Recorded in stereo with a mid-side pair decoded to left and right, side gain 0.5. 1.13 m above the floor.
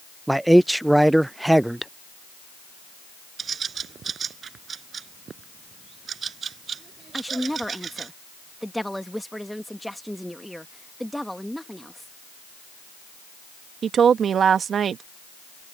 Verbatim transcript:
by H. Rider Haggard. I shall never answer. The devil has whispered his own suggestions in your ear. The devil and nothing else. He told me last night.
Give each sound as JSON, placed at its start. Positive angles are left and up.
{"t": 0.3, "sound": "a man speaking", "azimuth_deg": -5}
{"t": 3.4, "sound": "a bird", "azimuth_deg": -45}
{"t": 7.1, "sound": "a woman speaking", "azimuth_deg": 0}
{"t": 13.8, "sound": "a woman speaking", "azimuth_deg": -50}